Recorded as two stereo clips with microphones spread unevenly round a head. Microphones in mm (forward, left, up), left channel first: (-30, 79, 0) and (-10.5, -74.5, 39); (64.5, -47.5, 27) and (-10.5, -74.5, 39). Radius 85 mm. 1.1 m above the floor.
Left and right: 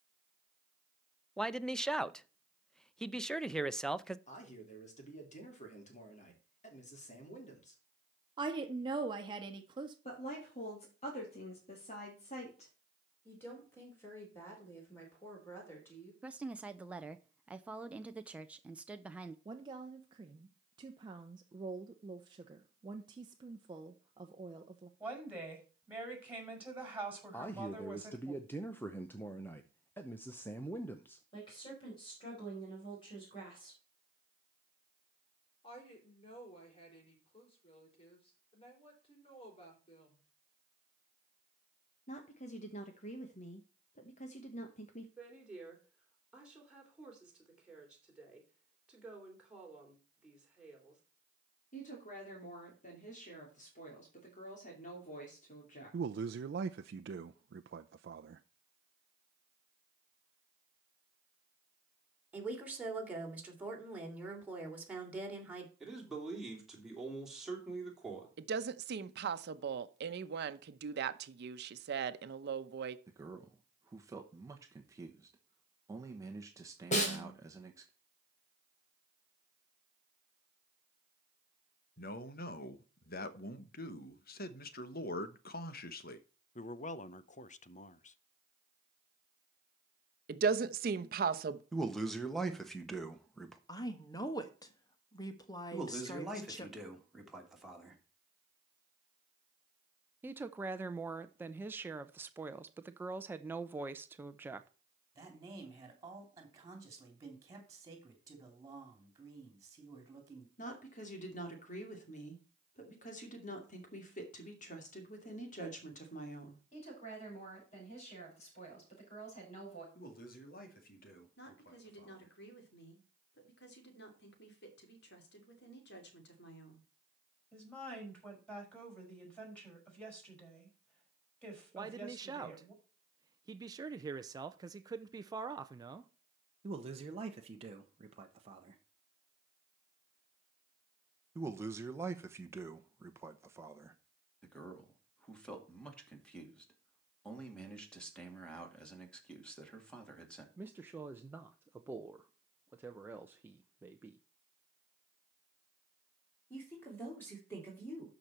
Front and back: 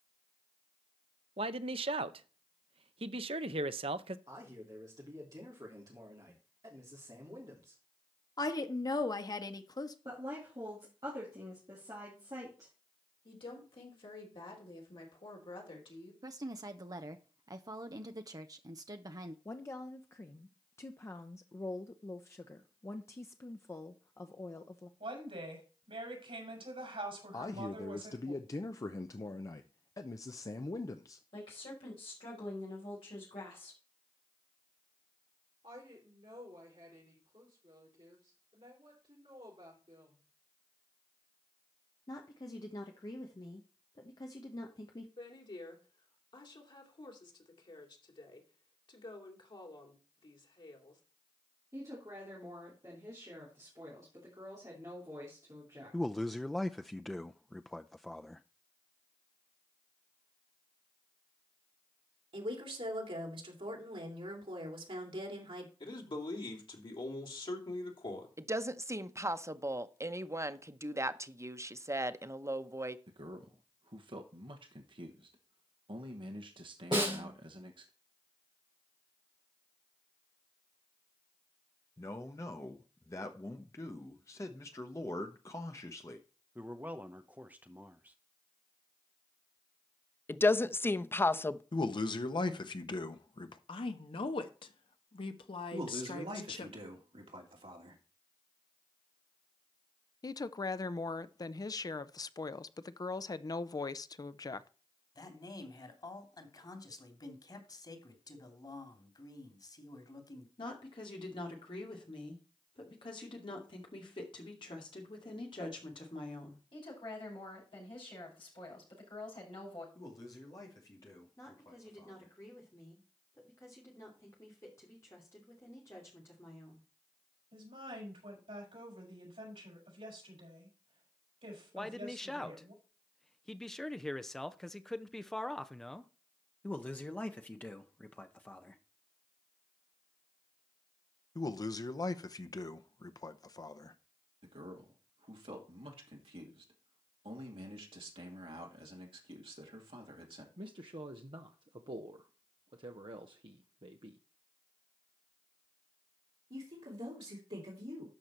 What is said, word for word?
Why didn't he shout? He'd be sure to hear himself, because I hear there is to be a dinner for him tomorrow night at Missus Sam Wyndham's. I didn't know I had any close. But life holds other things besides sight. You don't think very badly of my poor brother, do you? Thrusting aside the letter, I followed into the church and stood behind. One gallon of cream, two pounds rolled loaf sugar, one teaspoonful of oil of. One day, Mary came into the house where her I mother hear there was is to be a dinner for him tomorrow night at Missus Sam Wyndham's. Like serpents struggling in a vulture's grasp. I didn't know I had any close relatives, and I want to know about them. Not because you did not agree with me, but because you did not think me... Betty, dear, I shall have horses to the carriage today, to go and call on these Hales. He took rather more than his share of the spoils, but the girls had no voice to object. You will lose your life if you do, replied the father. A week or so ago, Mister Thornton Lynn, your employer, was found dead in Hyde. It is believed to be almost certainly the cause. It doesn't seem possible anyone could do that to you, she said in a low voice. The girl, who felt much confused, only managed to stand out as an excuse. No, no, that won't do, said Mister Lord cautiously. We were well on our course to Mars. It doesn't seem possible. You will lose your life if you do. Repl- I know it, replied. You will lose your life if you do, replied the father. He took rather more than his share of the spoils, but the girls had no voice to object. That name had all unconsciously been kept sacred to the long, green, seaward-looking... Not because you did not agree with me, but because you did not think me fit to be trusted with any judgment of my own. He took rather more than his share of the spoils, but the girls had no voice. You will lose your life if you do. Not because you did not agree with me, but because you did not think me fit to be trusted with any judgment of my own. His mind went back over the adventure of yesterday. If Why didn't he shout? He'd be sure to hear himself, because he couldn't be far off, you know. You will lose your life if you do, replied the father. You will lose your life if you do, replied the father. The girl, who felt much confused, only managed to stammer out as an excuse that her father had sent. Mister Shaw is not a bore, whatever else he may be. You think of those who think of you.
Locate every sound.
1.4 s a man speaking: 175° right, 0.6 m
4.3 s a man speaking: 135° left, 3.5 m
8.4 s a woman speaking: 15° right, 1.3 m
10.1 s a woman speaking: 140° left, 2.5 m
13.2 s a woman speaking: 20° left, 4.5 m
16.2 s a woman speaking: straight behind, 0.6 m
19.4 s a woman speaking: 15° right, 0.9 m
25.0 s a woman speaking: 160° right, 5 m
27.3 s a man speaking: 35° left, 0.7 m
31.3 s a woman speaking: 35° left, 4 m
35.6 s a woman speaking: 150° left, 5 m
42.1 s a woman speaking: 60° left, 1.1 m
45.2 s a woman speaking: straight ahead, 3 m
51.7 s a woman speaking: 135° left, 3 m
55.9 s a man speaking: 60° right, 0.5 m
62.3 s a woman speaking: 165° right, 3 m
65.8 s a man speaking: 5° left, 3 m
68.4 s a woman speaking: 105° right, 0.9 m
73.1 s a man speaking: 160° right, 1.2 m
76.9 s a snare drum: 140° left, 3 m
82.0 s a man speaking: 80° left, 1.0 m
86.5 s a man speaking: 120° left, 0.8 m
90.3 s a woman speaking: 45° right, 0.8 m
91.7 s a man speaking: 15° left, 1.1 m
93.7 s a woman speaking: 30° left, 1.1 m
95.7 s a man speaking: 170° right, 3 m
100.2 s a woman speaking: straight ahead, 0.7 m
105.2 s a man speaking: 10° right, 3 m
110.6 s a woman speaking: 55° left, 2.5 m
116.7 s a woman speaking: 50° left, 5.5 m
120.0 s a man speaking: 70° left, 2.5 m
121.4 s a woman speaking: 85° left, 3 m
127.5 s a woman speaking: straight behind, 6 m
131.7 s a man speaking: 20° right, 0.6 m
136.6 s a man speaking: 30° right, 0.9 m
141.3 s a man speaking: straight ahead, 1.0 m
144.4 s a man speaking: straight behind, 2.5 m
150.6 s a man speaking: 165° right, 0.8 m
156.5 s a woman speaking: 175° left, 3 m